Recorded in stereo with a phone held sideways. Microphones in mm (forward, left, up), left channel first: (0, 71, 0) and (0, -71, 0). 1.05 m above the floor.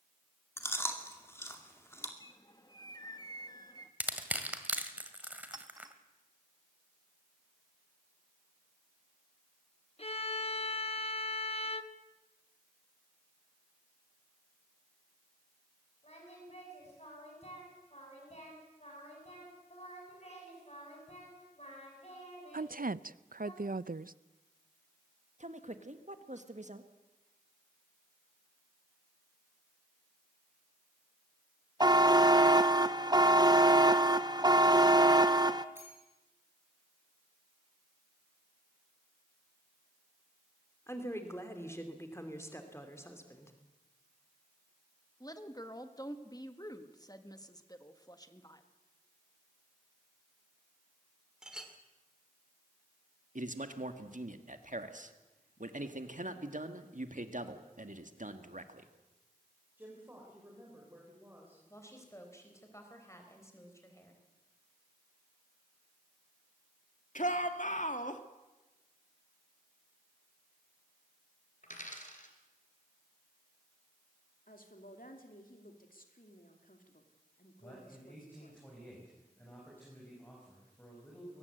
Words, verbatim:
London Bridge is falling down, falling down, falling down. The London Bridge is falling down, my dear neighbor. Content, cried the others. Tell me quickly, what was the result? I'm very glad he shouldn't become your stepdaughter's husband. Little girl, don't be rude, said Missus Biddle, flushing violet. It is much more convenient at Paris. When anything cannot be done, you pay double, and it is done directly. Jim thought he remembered where he was. While she spoke, she took off her hat and smoothed her hair. Carmel! As for Lord Antony, he looked extremely uncomfortable. And but in eighteen twenty-eight, an opportunity offered for a little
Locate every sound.
0.6 s chewing: 20° left (ahead or behind), 2.5 m
2.2 s a bird: 30° left (ahead or behind), 1.5 m
4.0 s crushing: 10° right (ahead or behind), 1.9 m
5.5 s a clink: 30° right (ahead or behind), 1.3 m
10.0 s a violin: 45° left (ahead or behind), 1.0 m
16.0 s singing: 50° left (ahead or behind), 8.5 m
22.5 s a woman speaking: 80° right, 0.5 m
25.4 s a woman speaking: 55° right (ahead or behind), 1.6 m
31.8 s a buzzer: 30° right (ahead or behind), 0.8 m
35.8 s a bell: 15° right (ahead or behind), 7 m
40.9 s a woman speaking: 20° left (ahead or behind), 2.5 m
45.2 s a woman speaking: 25° left (ahead or behind), 1.7 m
51.4 s a clink: 5° right (ahead or behind), 2.5 m
53.4 s a man speaking: 65° right (ahead or behind), 1.6 m
59.8 s a woman speaking: 15° right (ahead or behind), 5 m
61.7 s a woman speaking: 20° left (ahead or behind), 4 m
67.2 s a shout: 60° left (ahead or behind), 1.8 m
71.6 s a dropped coin: 60° left (ahead or behind), 3 m
74.5 s a woman speaking: 80° left, 3 m
77.6 s a man speaking: 15° left (ahead or behind), 6 m